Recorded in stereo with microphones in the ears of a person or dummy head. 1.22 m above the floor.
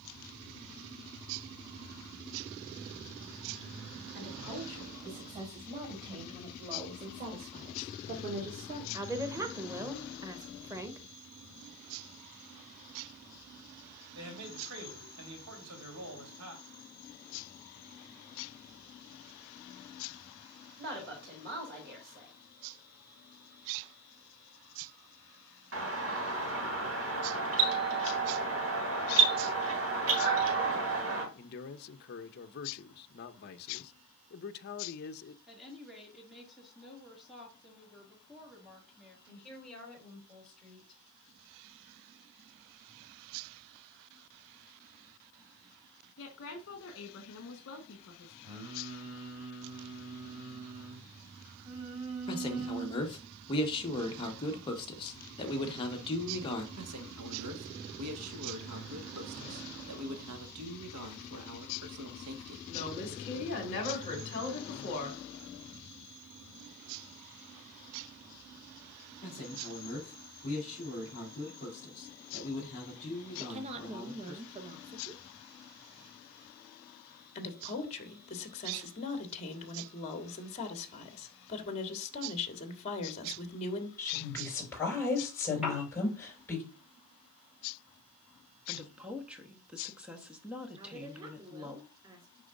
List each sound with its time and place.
4.1 s a woman speaking: 35° right (ahead or behind), 4.5 m; by 8.8 s 40° right (ahead or behind), 1.5 m
8.9 s a woman speaking: 15° right (ahead or behind), 1.0 m
14.2 s a man speaking: 80° right, 3 m
20.8 s a woman speaking: 60° right (ahead or behind), 4 m
25.7 s a doorbell: 55° right (ahead or behind), 1.5 m
31.4 s a man speaking: 50° left (ahead or behind), 0.7 m
35.5 s a woman speaking: centre (ahead or behind), 2 m
39.3 s a woman speaking: 5° left (ahead or behind), 5.5 m
46.2 s a woman speaking: 65° left (ahead or behind), 1.2 m
48.4 s singing: 40° right (ahead or behind), 3.5 m
52.3 s a man speaking: 25° left (ahead or behind), 1.2 m
56.8 s a man speaking: 80° right, 1.5 m
62.7 s a woman speaking: 40° left (ahead or behind), 3 m
69.2 s a man speaking: 35° left (ahead or behind), 3 m
73.4 s a woman speaking: 30° right (ahead or behind), 1.0 m
77.3 s a woman speaking: 35° left (ahead or behind), 1.5 m
84.0 s a woman speaking: 10° left (ahead or behind), 5.5 m
85.6 s a piano: centre (ahead or behind), 3 m
88.7 s a woman speaking: 5° right (ahead or behind), 1.1 m
90.8 s a woman speaking: 25° right (ahead or behind), 3 m